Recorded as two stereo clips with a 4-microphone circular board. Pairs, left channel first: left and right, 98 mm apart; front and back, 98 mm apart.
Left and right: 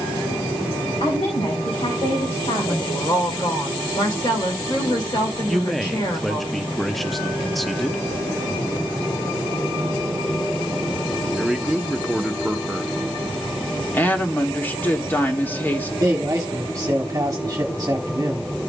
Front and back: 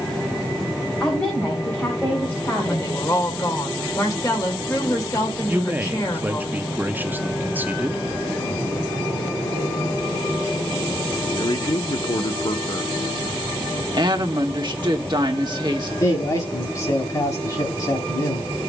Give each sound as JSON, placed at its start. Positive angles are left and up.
{"t": 1.0, "sound": "a woman speaking", "azimuth_deg": 75, "distance_m": 4.0}
{"t": 2.7, "sound": "a woman speaking", "azimuth_deg": 55, "distance_m": 2.5}
{"t": 5.5, "sound": "a man speaking", "azimuth_deg": 175, "distance_m": 0.7}
{"t": 11.3, "sound": "a man speaking", "azimuth_deg": -5, "distance_m": 0.8}
{"t": 13.9, "sound": "a woman speaking", "azimuth_deg": 155, "distance_m": 1.4}
{"t": 16.0, "sound": "a man speaking", "azimuth_deg": -45, "distance_m": 1.5}